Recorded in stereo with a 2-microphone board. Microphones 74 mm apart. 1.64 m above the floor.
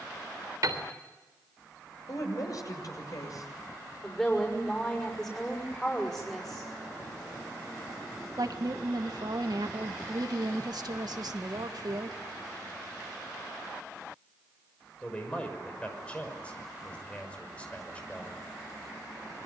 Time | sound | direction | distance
0.6 | a piano | 50° right (ahead or behind) | 3.5 m
2.1 | a woman speaking | 55° left (ahead or behind) | 6.5 m
4.0 | a woman speaking | 15° left (ahead or behind) | 5 m
8.4 | a woman speaking | 70° right (ahead or behind) | 1.9 m
15.0 | a man speaking | 15° left (ahead or behind) | 6 m